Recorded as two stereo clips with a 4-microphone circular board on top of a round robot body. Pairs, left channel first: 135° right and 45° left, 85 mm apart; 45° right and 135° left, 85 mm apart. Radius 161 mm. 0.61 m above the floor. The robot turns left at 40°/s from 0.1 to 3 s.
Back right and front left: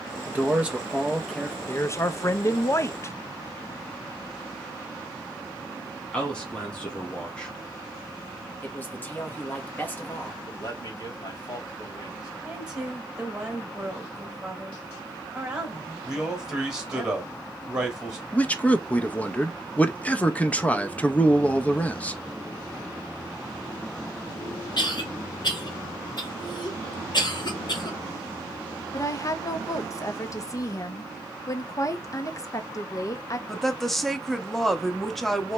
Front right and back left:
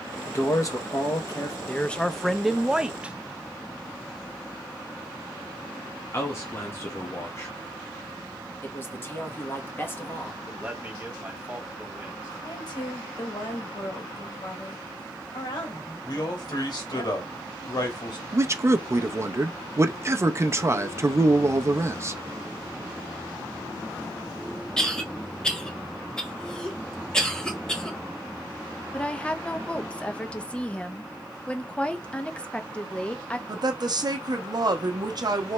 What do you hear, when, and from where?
0.2 s a man speaking: 5° right, 1.3 m; by 1.6 s 60° right, 1.3 m
1.7 s a man speaking: 105° right, 0.6 m; by 3.1 s 160° right, 0.6 m
6.1 s a man speaking: 65° right, 1.4 m
8.6 s a man speaking: 85° right, 1.4 m
10.5 s a man speaking: 155° right, 2 m
12.4 s a woman speaking: 35° right, 1.9 m
16.1 s a man speaking: 35° right, 2.0 m
18.3 s a man speaking: 165° left, 0.6 m
24.8 s a cough: 125° right, 1.3 m
28.9 s a woman speaking: 115° right, 0.7 m
33.5 s a woman speaking: 140° left, 0.8 m